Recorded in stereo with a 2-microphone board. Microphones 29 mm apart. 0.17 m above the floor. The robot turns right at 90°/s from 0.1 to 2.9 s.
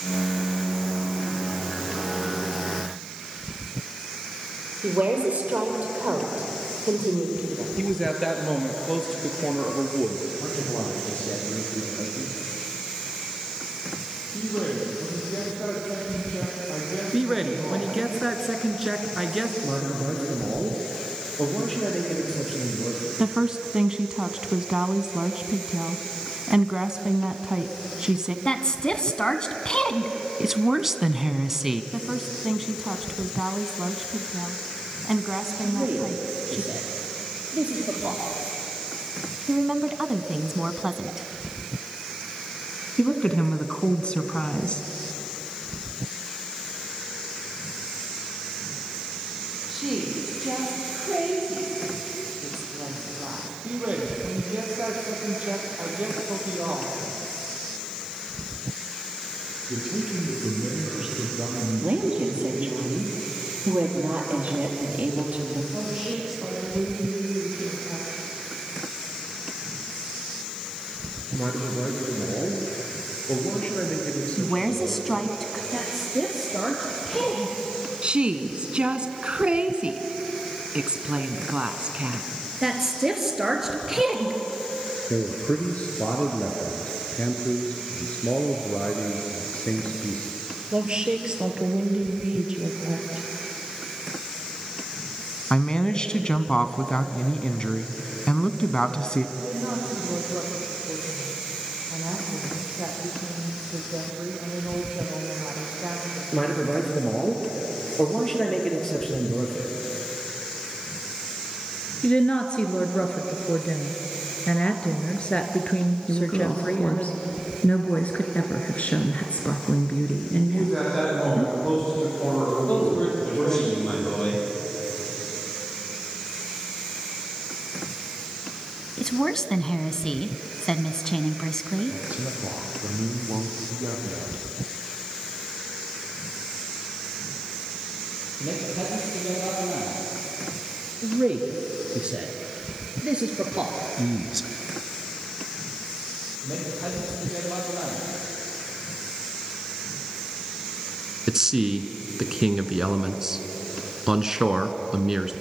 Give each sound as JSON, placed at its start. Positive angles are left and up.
{"t": 4.8, "sound": "a woman speaking", "side_deg": -70, "distance_m": 5.0}
{"t": 7.8, "sound": "a man speaking", "side_deg": 5, "distance_m": 3.0}
{"t": 10.4, "sound": "a man speaking", "side_deg": 80, "distance_m": 8.5}
{"t": 14.3, "sound": "a man speaking", "side_deg": 75, "distance_m": 6.5}
{"t": 17.1, "sound": "a man speaking", "side_deg": -10, "distance_m": 2.5}
{"t": 19.6, "sound": "a man speaking", "side_deg": 10, "distance_m": 4.5}
{"t": 23.2, "sound": "a woman speaking", "side_deg": -25, "distance_m": 1.1}
{"t": 28.4, "sound": "a woman speaking", "side_deg": 30, "distance_m": 1.7}
{"t": 30.4, "sound": "a woman speaking", "side_deg": -15, "distance_m": 1.1}
{"t": 31.9, "sound": "a woman speaking", "side_deg": -5, "distance_m": 1.6}
{"t": 35.6, "sound": "a man speaking", "side_deg": -65, "distance_m": 4.5}
{"t": 39.5, "sound": "a woman speaking", "side_deg": -15, "distance_m": 1.1}
{"t": 43.0, "sound": "a woman speaking", "side_deg": 40, "distance_m": 1.5}
{"t": 49.7, "sound": "a woman speaking", "side_deg": -5, "distance_m": 7.5}
{"t": 53.6, "sound": "a man speaking", "side_deg": -60, "distance_m": 6.5}
{"t": 59.7, "sound": "a man speaking", "side_deg": -25, "distance_m": 5.5}
{"t": 61.8, "sound": "a woman speaking", "side_deg": -55, "distance_m": 4.5}
{"t": 65.7, "sound": "a woman speaking", "side_deg": -5, "distance_m": 10.0}
{"t": 71.3, "sound": "a man speaking", "side_deg": 45, "distance_m": 4.0}
{"t": 74.4, "sound": "a woman speaking", "side_deg": 5, "distance_m": 1.4}
{"t": 75.7, "sound": "a woman speaking", "side_deg": 20, "distance_m": 3.5}
{"t": 78.0, "sound": "a woman speaking", "side_deg": -40, "distance_m": 1.7}
{"t": 82.6, "sound": "a woman speaking", "side_deg": -10, "distance_m": 3.5}
{"t": 85.1, "sound": "a man speaking", "side_deg": 50, "distance_m": 2.5}
{"t": 90.7, "sound": "a woman speaking", "side_deg": -35, "distance_m": 3.5}
{"t": 95.5, "sound": "a man speaking", "side_deg": 30, "distance_m": 1.3}
{"t": 99.3, "sound": "a woman speaking", "side_deg": -65, "distance_m": 8.5}
{"t": 106.3, "sound": "a man speaking", "side_deg": 20, "distance_m": 4.5}
{"t": 112.0, "sound": "a woman speaking", "side_deg": 40, "distance_m": 2.5}
{"t": 116.1, "sound": "a woman speaking", "side_deg": 60, "distance_m": 2.0}
{"t": 120.5, "sound": "a man speaking", "side_deg": 20, "distance_m": 9.0}
{"t": 122.7, "sound": "a man speaking", "side_deg": 70, "distance_m": 7.5}
{"t": 129.0, "sound": "a woman speaking", "side_deg": 20, "distance_m": 1.1}
{"t": 131.9, "sound": "a man speaking", "side_deg": -70, "distance_m": 5.0}
{"t": 138.4, "sound": "a man speaking", "side_deg": -5, "distance_m": 5.5}
{"t": 141.0, "sound": "a man speaking", "side_deg": -40, "distance_m": 3.0}
{"t": 144.0, "sound": "a man speaking", "side_deg": -5, "distance_m": 1.8}
{"t": 146.4, "sound": "a man speaking", "side_deg": 5, "distance_m": 9.0}
{"t": 151.3, "sound": "a man speaking", "side_deg": -20, "distance_m": 1.7}